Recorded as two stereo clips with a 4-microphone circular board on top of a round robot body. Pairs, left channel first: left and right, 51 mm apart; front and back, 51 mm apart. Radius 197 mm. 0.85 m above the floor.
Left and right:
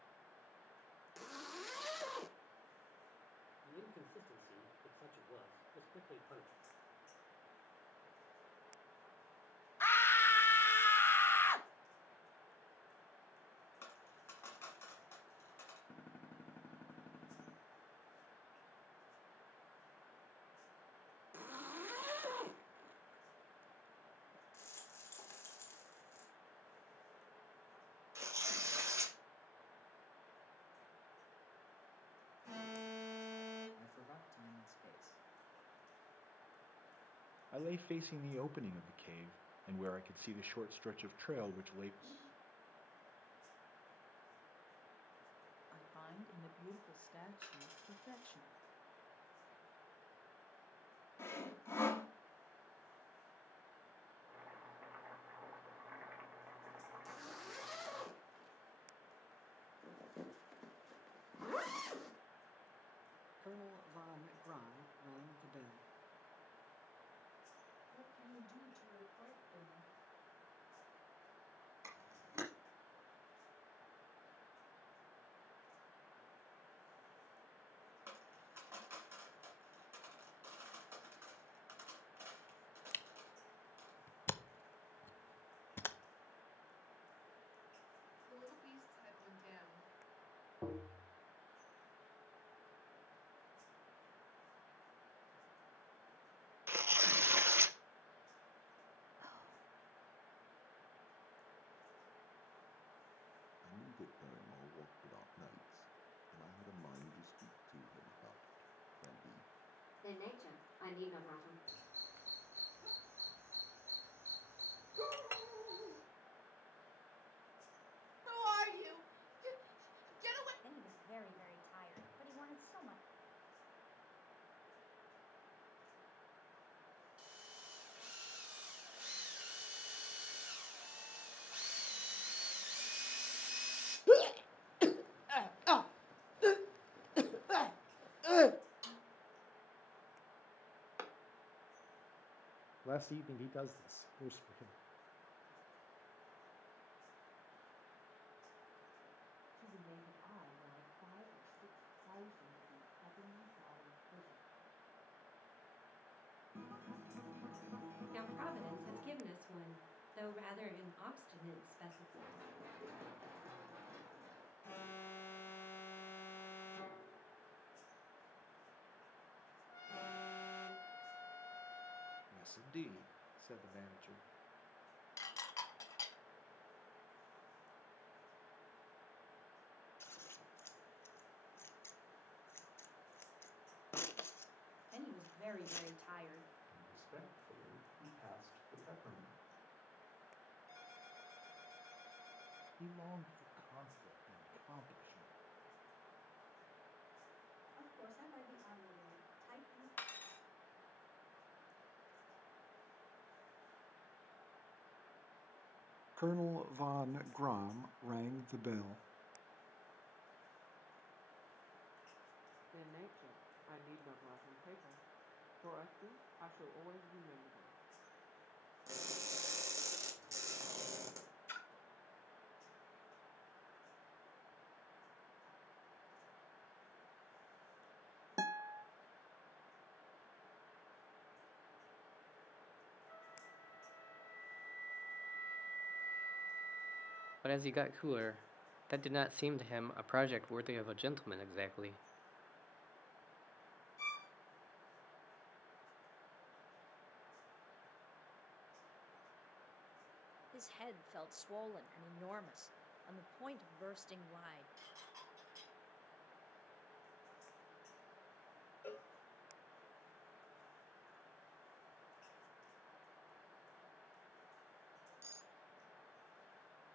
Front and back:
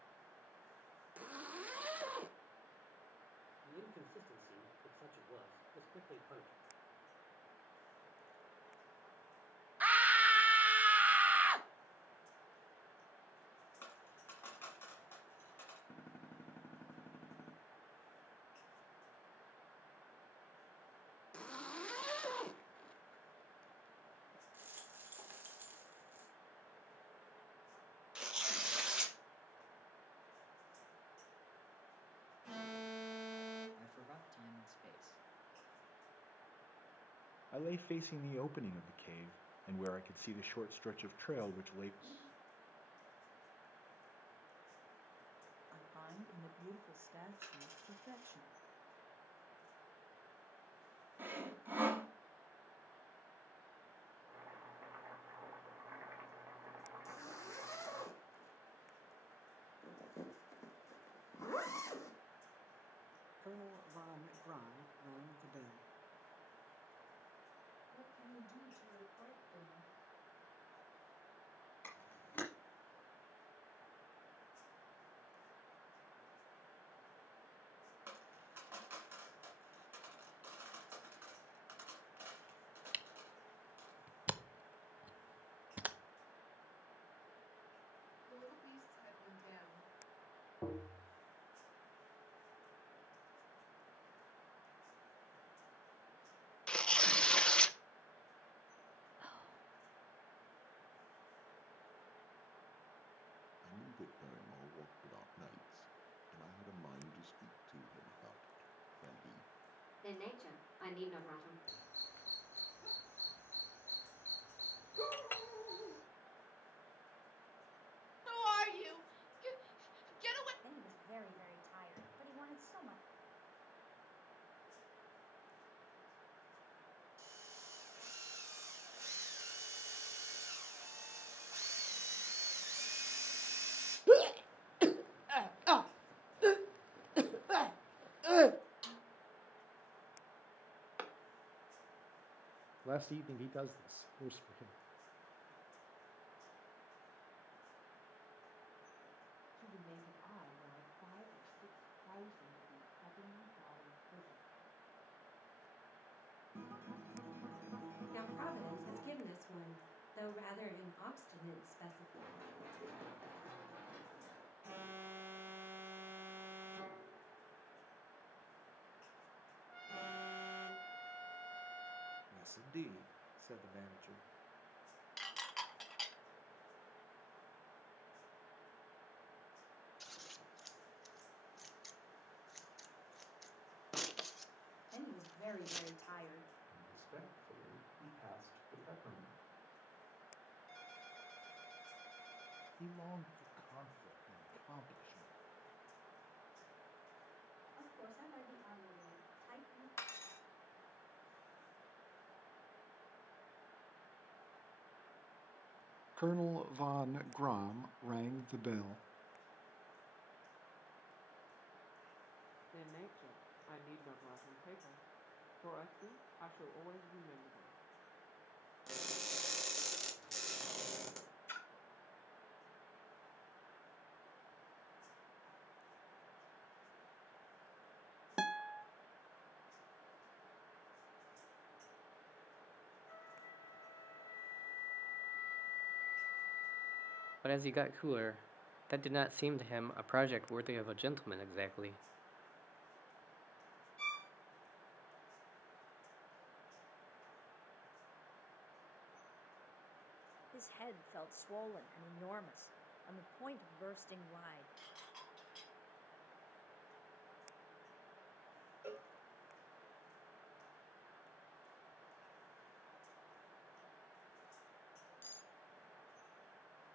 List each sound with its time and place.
1.2 s a zipper: straight behind, 0.8 m
3.6 s a man speaking: 140° left, 1.7 m
9.8 s a scream: 125° left, 1.4 m
13.8 s a dropped coin: 45° left, 1.6 m
15.9 s a gunshot: 45° left, 0.8 m
21.3 s a zipper: 60° right, 0.9 m
24.5 s a rattle: 130° left, 1.1 m
28.1 s tearing paper: 105° right, 2 m
32.4 s an alarm: 100° right, 5 m
33.8 s a man speaking: 95° left, 1.6 m
37.5 s a man speaking: 40° right, 0.8 m
42.0 s whispering: 125° right, 3.5 m
45.7 s a woman speaking: 150° left, 1.3 m
47.4 s a dropped coin: 140° right, 4.5 m
51.2 s sawing: 130° left, 1.3 m
54.3 s chopping: 145° right, 2.5 m
57.0 s a zipper: straight ahead, 1.7 m
63.4 s a man speaking: 150° right, 1.1 m
67.9 s a woman speaking: 10° left, 4 m
71.8 s a camera shutter: 55° right, 1.6 m
78.1 s a dropped coin: 130° right, 1.9 m
82.9 s a camera shutter: 125° left, 0.8 m
88.3 s a woman speaking: 10° right, 4 m
90.6 s tapping: 35° right, 1.4 m
96.7 s tearing paper: 65° right, 0.8 m
99.2 s whispering: 120° right, 0.6 m
103.6 s a man speaking: 85° left, 0.7 m
110.0 s a woman speaking: 75° left, 2.5 m
111.7 s a dog barking: 45° right, 1.8 m
115.1 s a clink: 50° right, 0.6 m
118.3 s a shout: 75° right, 1.9 m
120.6 s a woman speaking: 140° left, 1.7 m
122.0 s a thud: 15° left, 4.5 m
127.2 s a drill: 150° right, 3 m
134.1 s a shout: 140° left, 0.8 m
138.8 s a snare drum: 115° right, 5.5 m
141.0 s a clap: 125° right, 1.4 m
142.8 s a man speaking: 130° left, 0.6 m
149.6 s a woman speaking: 85° right, 1.9 m
156.6 s a guitar: 135° right, 0.6 m
158.1 s a woman speaking: 25° right, 2.5 m
162.1 s running footsteps: 140° right, 4 m; by 164.5 s 115° right, 3 m
164.6 s an alarm: 135° left, 1.5 m
169.7 s a trumpet: 75° left, 1.3 m
172.3 s a man speaking: 150° left, 1.1 m
175.2 s dishes clattering: 85° left, 0.8 m
180.0 s scissors: 85° left, 1.2 m
184.9 s a woman speaking: 25° right, 2.5 m
186.7 s a man speaking: 140° right, 3 m
190.7 s a ringtone: 80° right, 4 m
192.8 s a man speaking: 50° right, 1.1 m
197.8 s a woman speaking: 120° right, 3.5 m
200.0 s cutlery clinking: 35° left, 0.6 m
206.2 s a man speaking: 125° right, 0.6 m
212.7 s a woman speaking: 50° right, 0.9 m
218.9 s crushing: 85° right, 2.5 m
221.5 s a splash: 45° left, 0.6 m
228.4 s a guitar: 105° right, 0.7 m
233.1 s a flute: 40° left, 3.5 m
237.4 s a man speaking: 140° right, 0.6 m
244.0 s a violin: 65° left, 4 m
250.5 s a woman speaking: 10° right, 0.8 m
254.8 s dishes clattering: 105° right, 5.5 m
258.8 s a cowbell: 140° left, 0.9 m
265.2 s cutlery clinking: 50° right, 0.7 m